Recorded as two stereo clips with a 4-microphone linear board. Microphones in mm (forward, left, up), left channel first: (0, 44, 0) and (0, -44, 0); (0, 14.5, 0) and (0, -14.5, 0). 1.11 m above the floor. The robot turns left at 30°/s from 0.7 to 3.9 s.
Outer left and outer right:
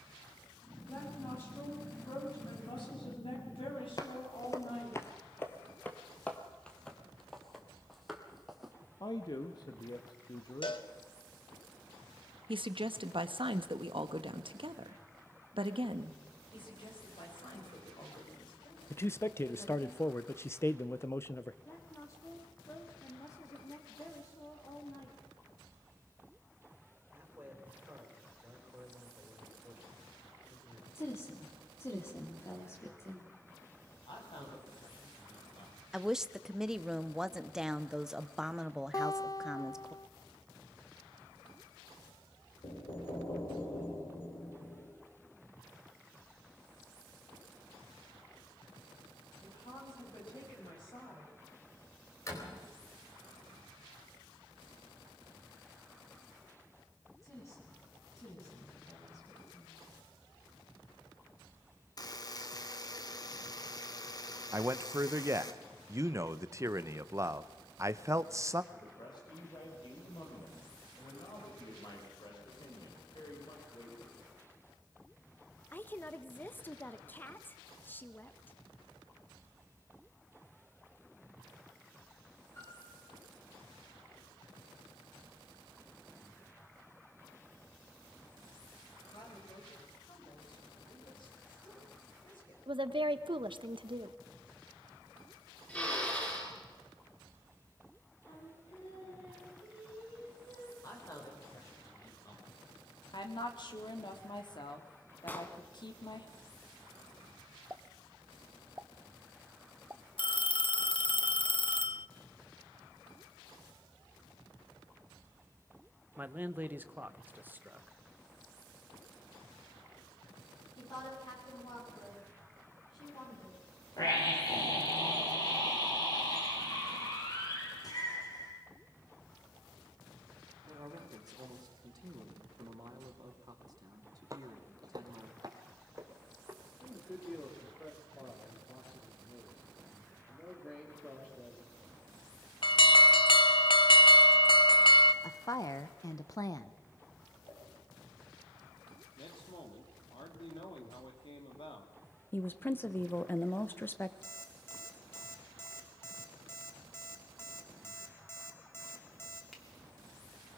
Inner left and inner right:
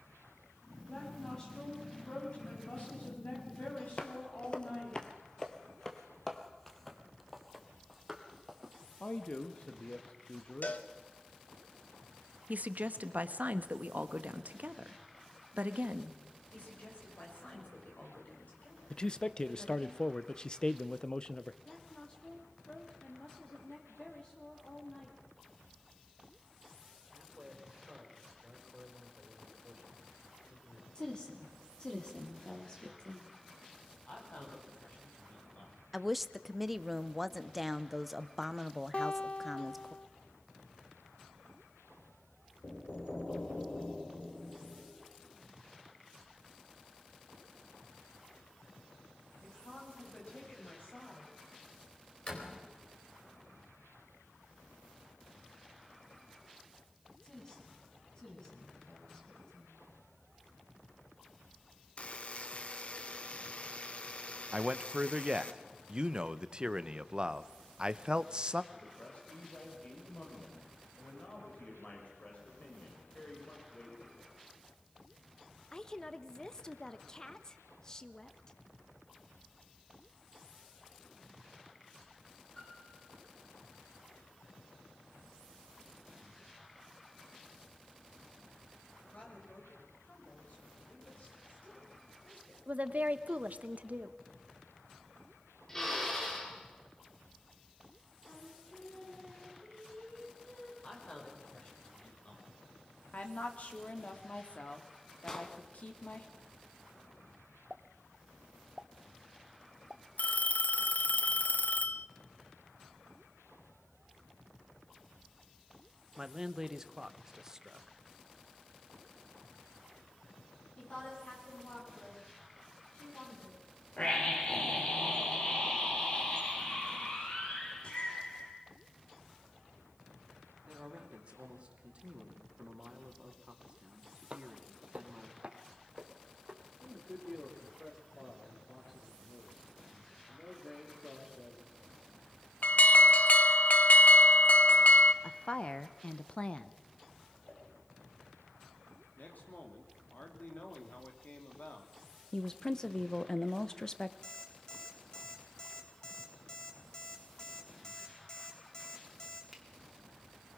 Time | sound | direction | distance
0.9 | a woman speaking | 170° left | 9 m
4.0 | footsteps | 45° left (ahead or behind) | 1.6 m
9.0 | a man speaking | 50° left (ahead or behind) | 1.1 m
10.6 | a cowbell | 70° left (ahead or behind) | 1.4 m
12.5 | a woman speaking | 75° right (ahead or behind) | 1.2 m
16.5 | a woman speaking | 65° left (ahead or behind) | 6 m
18.9 | a man speaking | 30° left (ahead or behind) | 0.6 m
21.6 | a woman speaking | 35° left (ahead or behind) | 2.5 m
27.1 | a man speaking | 20° right (ahead or behind) | 3.5 m
30.9 | a woman speaking | 30° left (ahead or behind) | 3 m
34.1 | a man speaking | 70° left (ahead or behind) | 6 m
35.9 | a woman speaking | 5° right (ahead or behind) | 0.6 m
38.9 | a guitar | 45° left (ahead or behind) | 0.5 m
42.6 | knocking | 80° left | 5 m
49.4 | a woman speaking | 65° left (ahead or behind) | 8.5 m
52.3 | a door slam | 40° left (ahead or behind) | 4 m
57.2 | a woman speaking | 35° left (ahead or behind) | 8 m
62.0 | a buzzer | 45° left (ahead or behind) | 1.1 m
64.5 | a man speaking | 35° right (ahead or behind) | 0.8 m
68.7 | a man speaking | 55° left (ahead or behind) | 5 m
75.7 | a woman speaking | 20° left (ahead or behind) | 1.0 m
82.5 | a piano | 35° left (ahead or behind) | 9 m
89.1 | a woman speaking | 65° left (ahead or behind) | 6 m
92.7 | a woman speaking | 70° right (ahead or behind) | 1.0 m
95.7 | a drill | 20° left (ahead or behind) | 6.5 m
98.2 | singing | 75° left (ahead or behind) | 5.5 m
100.8 | a man speaking | 40° left (ahead or behind) | 5 m
103.1 | a woman speaking | 60° left (ahead or behind) | 2 m
105.3 | an explosion | 20° left (ahead or behind) | 1.6 m
107.7 | a pop | 25° right (ahead or behind) | 0.7 m
110.2 | a phone ringing | 80° left | 0.6 m
116.2 | a man speaking | 20° right (ahead or behind) | 0.9 m
120.8 | a woman speaking | 55° left (ahead or behind) | 9.5 m
124.0 | a scream | 45° left (ahead or behind) | 4.5 m
130.7 | a man speaking | 45° right (ahead or behind) | 2.5 m
134.3 | footsteps | 40° right (ahead or behind) | 1.6 m
136.7 | a man speaking | 15° left (ahead or behind) | 3 m
142.6 | an alarm | 65° left (ahead or behind) | 0.7 m
145.2 | a woman speaking | 40° left (ahead or behind) | 0.7 m
147.5 | a whoosh | 70° left (ahead or behind) | 4.5 m
149.2 | a man speaking | 75° left (ahead or behind) | 3 m
152.3 | a woman speaking | 25° left (ahead or behind) | 0.9 m
154.2 | an alarm clock | 25° left (ahead or behind) | 1.4 m
159.5 | a finger snap | 5° left (ahead or behind) | 3 m